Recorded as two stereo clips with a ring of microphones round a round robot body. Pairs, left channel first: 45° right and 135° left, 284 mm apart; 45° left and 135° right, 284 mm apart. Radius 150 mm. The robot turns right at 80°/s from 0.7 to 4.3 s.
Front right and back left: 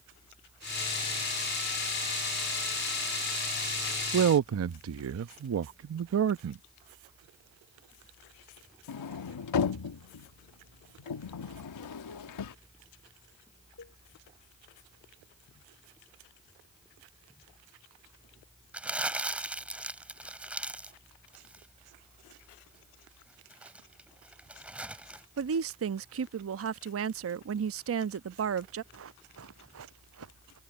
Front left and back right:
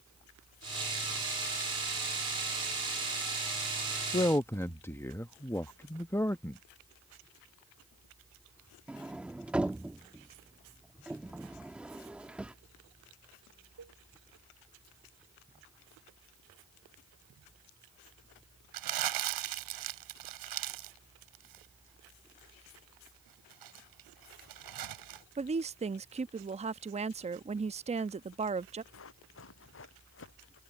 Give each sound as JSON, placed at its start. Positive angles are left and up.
{"t": 4.1, "sound": "a man speaking", "azimuth_deg": 110}
{"t": 8.9, "sound": "a sliding door", "azimuth_deg": -50}
{"t": 13.8, "sound": "a cowbell", "azimuth_deg": -95}
{"t": 18.7, "sound": "crumpling", "azimuth_deg": -140}
{"t": 25.4, "sound": "a woman speaking", "azimuth_deg": 160}
{"t": 28.9, "sound": "running footsteps", "azimuth_deg": 90}